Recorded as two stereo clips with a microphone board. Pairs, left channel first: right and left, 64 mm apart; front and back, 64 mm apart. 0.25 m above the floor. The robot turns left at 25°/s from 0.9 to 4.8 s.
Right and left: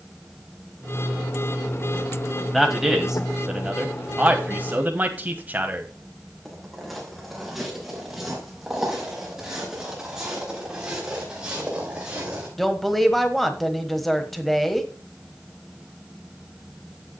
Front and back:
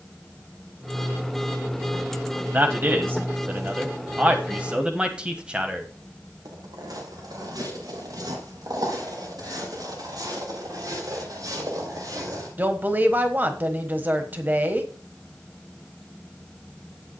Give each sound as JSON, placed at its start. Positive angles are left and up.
{"t": 2.5, "sound": "a man speaking", "azimuth_deg": 180, "distance_m": 1.2}
{"t": 6.5, "sound": "footsteps", "azimuth_deg": 180, "distance_m": 5.0}
{"t": 12.6, "sound": "a woman speaking", "azimuth_deg": -175, "distance_m": 1.2}